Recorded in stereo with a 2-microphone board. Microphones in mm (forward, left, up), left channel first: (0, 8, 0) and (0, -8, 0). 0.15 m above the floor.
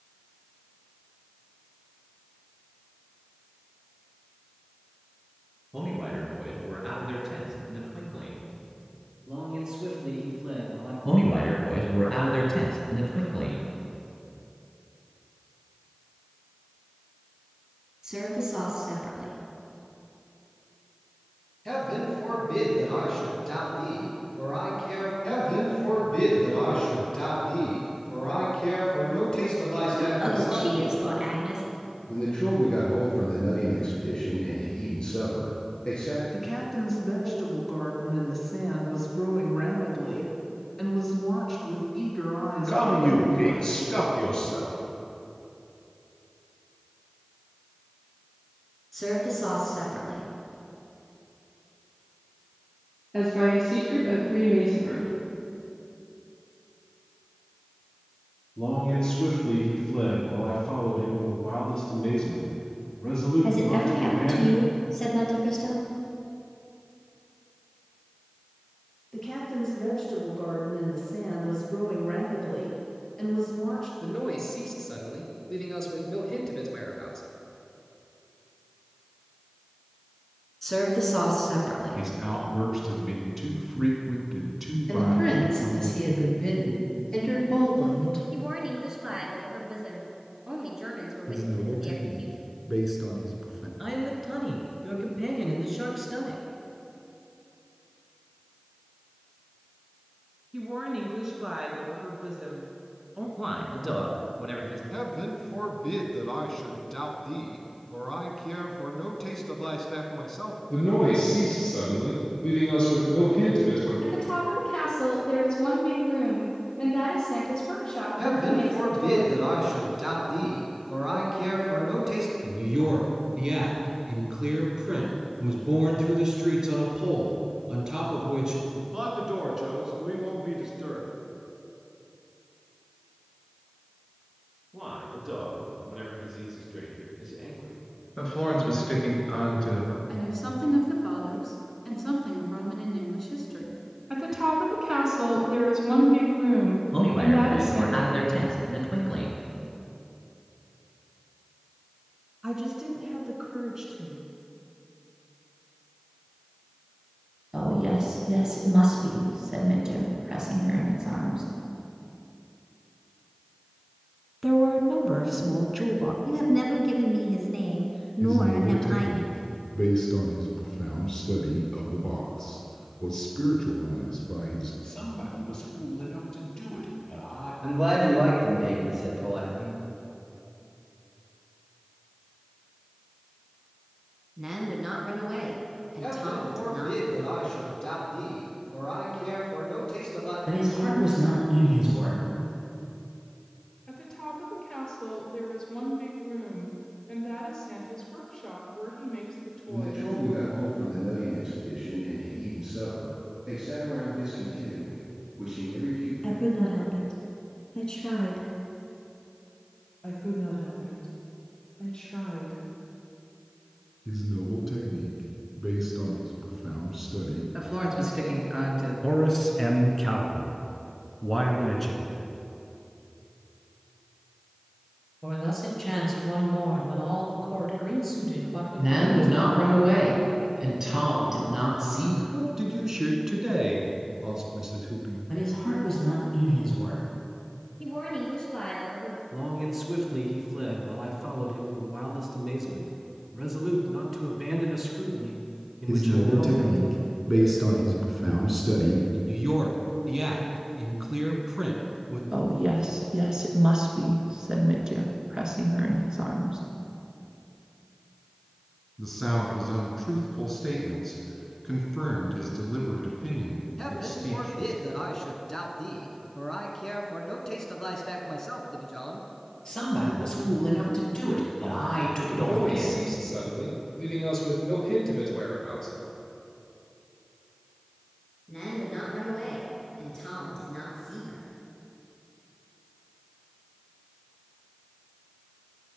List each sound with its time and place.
5.7 s a man speaking: 5° right (ahead or behind), 3 m
9.3 s a man speaking: 40° right (ahead or behind), 2.0 m
11.1 s a man speaking: 25° left (ahead or behind), 1.9 m
18.0 s a woman speaking: 45° right (ahead or behind), 2 m
21.6 s a man speaking: 20° left (ahead or behind), 3.5 m
25.2 s a man speaking: 50° left (ahead or behind), 3.5 m
30.0 s a woman speaking: 45° right (ahead or behind), 2 m
32.1 s a man speaking: 55° left (ahead or behind), 2.0 m
36.3 s a woman speaking: 10° left (ahead or behind), 1.6 m
42.7 s a man speaking: 60° left (ahead or behind), 2 m
48.9 s a woman speaking: centre (ahead or behind), 1.8 m
53.1 s a woman speaking: 10° right (ahead or behind), 2.5 m
58.6 s a man speaking: 55° left (ahead or behind), 2.5 m
63.4 s a woman speaking: 35° left (ahead or behind), 2.5 m
69.1 s a woman speaking: 30° left (ahead or behind), 3.5 m
74.0 s a man speaking: 25° left (ahead or behind), 1.6 m
80.6 s a woman speaking: 20° left (ahead or behind), 1.9 m
82.0 s a man speaking: 10° right (ahead or behind), 1.3 m
84.9 s a woman speaking: 40° left (ahead or behind), 3 m
88.3 s a woman speaking: 40° right (ahead or behind), 1.8 m
91.3 s a man speaking: 5° right (ahead or behind), 1.4 m
93.8 s a man speaking: 5° right (ahead or behind), 1.5 m
100.5 s a woman speaking: 35° right (ahead or behind), 1.8 m
103.4 s a man speaking: 5° left (ahead or behind), 1.2 m
104.9 s a man speaking: 20° left (ahead or behind), 1.1 m
110.7 s a man speaking: 65° left (ahead or behind), 2.5 m
114.0 s a woman speaking: 65° left (ahead or behind), 3 m
118.2 s a man speaking: 10° right (ahead or behind), 1.8 m
122.4 s a man speaking: 45° right (ahead or behind), 2.5 m
128.9 s a man speaking: 30° right (ahead or behind), 1.7 m
134.7 s a man speaking: centre (ahead or behind), 3.5 m
138.2 s a man speaking: 45° left (ahead or behind), 2 m
140.1 s a woman speaking: 10° left (ahead or behind), 1.6 m
144.1 s a woman speaking: 25° right (ahead or behind), 1.3 m
146.9 s a man speaking: 45° left (ahead or behind), 2.0 m
152.4 s a woman speaking: 35° right (ahead or behind), 1.4 m
157.5 s a woman speaking: 40° right (ahead or behind), 2.5 m
164.4 s a woman speaking: centre (ahead or behind), 1.2 m
166.2 s a woman speaking: centre (ahead or behind), 1.1 m
168.2 s a man speaking: 40° left (ahead or behind), 1.9 m
174.8 s a man speaking: 60° left (ahead or behind), 2.5 m
177.6 s a man speaking: 10° right (ahead or behind), 3 m
184.4 s a woman speaking: 20° right (ahead or behind), 1.7 m
186.0 s a man speaking: 60° left (ahead or behind), 3.5 m
190.5 s a man speaking: 40° right (ahead or behind), 2.5 m
193.9 s a woman speaking: 50° left (ahead or behind), 2.5 m
199.7 s a man speaking: 20° right (ahead or behind), 2.5 m
206.2 s a woman speaking: 50° left (ahead or behind), 3 m
210.0 s a woman speaking: 55° left (ahead or behind), 2.5 m
214.1 s a man speaking: centre (ahead or behind), 1.5 m
217.5 s a man speaking: 45° right (ahead or behind), 1.8 m
219.0 s a man speaking: 15° left (ahead or behind), 1.4 m
225.2 s a man speaking: 10° left (ahead or behind), 3 m
228.8 s a woman speaking: 20° right (ahead or behind), 3.5 m
232.3 s a man speaking: 30° right (ahead or behind), 1.4 m
235.3 s a man speaking: 25° left (ahead or behind), 3.5 m
237.8 s a woman speaking: 50° left (ahead or behind), 3 m
239.3 s a man speaking: centre (ahead or behind), 1.4 m
245.9 s a man speaking: 5° right (ahead or behind), 1.6 m
249.1 s a man speaking: 20° right (ahead or behind), 1.1 m
252.3 s a woman speaking: 50° right (ahead or behind), 1.5 m
259.0 s a man speaking: 15° left (ahead or behind), 2 m
263.8 s a man speaking: 30° left (ahead or behind), 1.3 m
269.6 s a man speaking: 60° left (ahead or behind), 3 m
272.3 s a man speaking: 25° left (ahead or behind), 3 m
278.5 s a woman speaking: 35° left (ahead or behind), 2 m